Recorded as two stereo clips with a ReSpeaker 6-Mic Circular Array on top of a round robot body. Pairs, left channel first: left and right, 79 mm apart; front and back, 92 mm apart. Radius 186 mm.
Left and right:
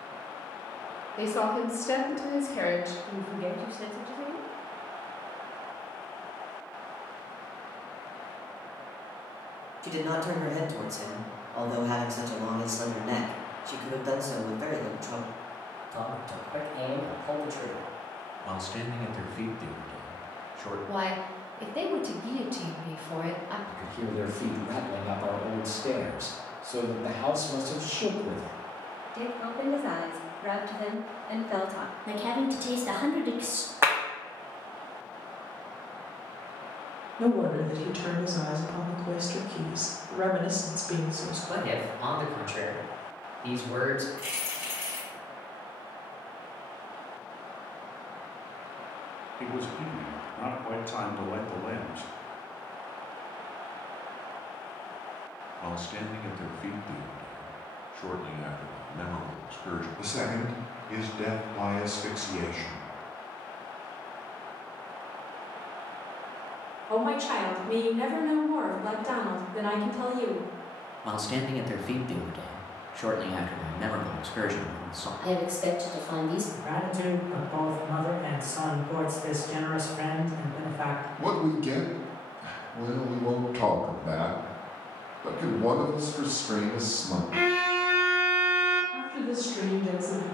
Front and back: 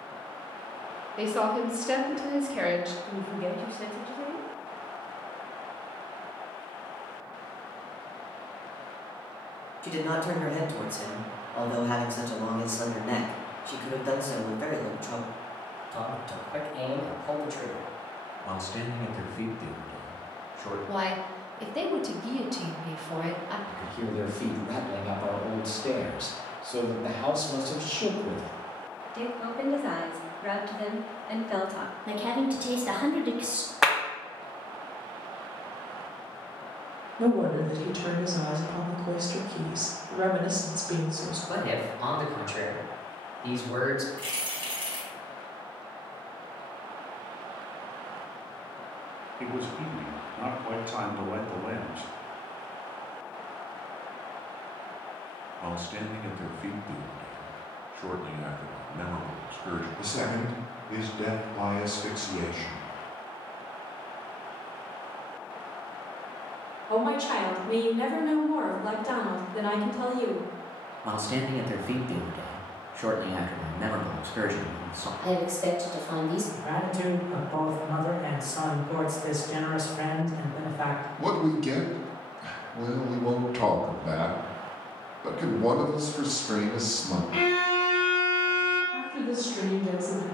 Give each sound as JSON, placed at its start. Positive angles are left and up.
{"t": 1.2, "sound": "a woman speaking", "azimuth_deg": 105, "distance_m": 0.9}
{"t": 3.0, "sound": "a woman speaking", "azimuth_deg": -50, "distance_m": 0.8}
{"t": 9.8, "sound": "a man speaking", "azimuth_deg": -60, "distance_m": 1.1}
{"t": 15.9, "sound": "a man speaking", "azimuth_deg": -85, "distance_m": 1.8}
{"t": 18.4, "sound": "a man speaking", "azimuth_deg": 10, "distance_m": 1.0}
{"t": 20.9, "sound": "a woman speaking", "azimuth_deg": -95, "distance_m": 1.1}
{"t": 23.7, "sound": "a man speaking", "azimuth_deg": -75, "distance_m": 1.6}
{"t": 29.1, "sound": "a woman speaking", "azimuth_deg": -80, "distance_m": 1.5}
{"t": 32.1, "sound": "a woman speaking", "azimuth_deg": -120, "distance_m": 1.0}
{"t": 33.8, "sound": "a clap", "azimuth_deg": -100, "distance_m": 1.0}
{"t": 37.2, "sound": "a woman speaking", "azimuth_deg": -160, "distance_m": 1.1}
{"t": 41.5, "sound": "a man speaking", "azimuth_deg": -45, "distance_m": 1.9}
{"t": 44.2, "sound": "keys jangling", "azimuth_deg": -155, "distance_m": 1.3}
{"t": 49.4, "sound": "a man speaking", "azimuth_deg": 125, "distance_m": 0.8}
{"t": 55.6, "sound": "a man speaking", "azimuth_deg": 140, "distance_m": 0.7}
{"t": 60.0, "sound": "a man speaking", "azimuth_deg": -15, "distance_m": 2.0}
{"t": 66.9, "sound": "a woman speaking", "azimuth_deg": -35, "distance_m": 1.6}
{"t": 71.0, "sound": "a man speaking", "azimuth_deg": 175, "distance_m": 0.8}
{"t": 75.2, "sound": "a woman speaking", "azimuth_deg": -150, "distance_m": 1.7}
{"t": 76.5, "sound": "a man speaking", "azimuth_deg": -40, "distance_m": 2.0}
{"t": 81.2, "sound": "a man speaking", "azimuth_deg": -95, "distance_m": 1.1}
{"t": 87.3, "sound": "a violin", "azimuth_deg": -25, "distance_m": 0.6}
{"t": 88.9, "sound": "a woman speaking", "azimuth_deg": -15, "distance_m": 1.3}